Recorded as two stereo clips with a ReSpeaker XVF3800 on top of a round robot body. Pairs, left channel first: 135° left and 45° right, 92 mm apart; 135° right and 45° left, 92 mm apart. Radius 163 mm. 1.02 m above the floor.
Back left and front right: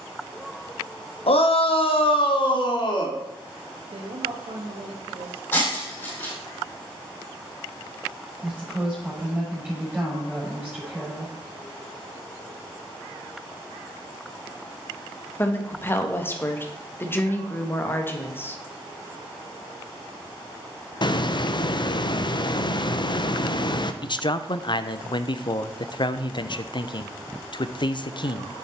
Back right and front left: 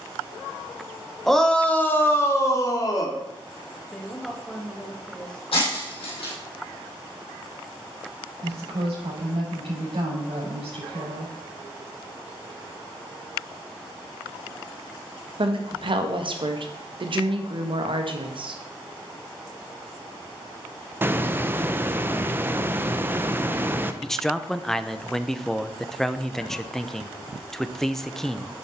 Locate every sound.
1.3 s a shout: 135° left, 1.7 m; by 3.2 s 175° left, 3 m
3.8 s a woman speaking: 55° right, 2.5 m
5.5 s breaking glass: 160° right, 5 m
8.4 s a woman speaking: 30° left, 5 m
15.4 s a woman speaking: 70° left, 1.8 m
21.0 s a hiss: 110° left, 1.0 m
24.0 s a man speaking: 140° left, 0.9 m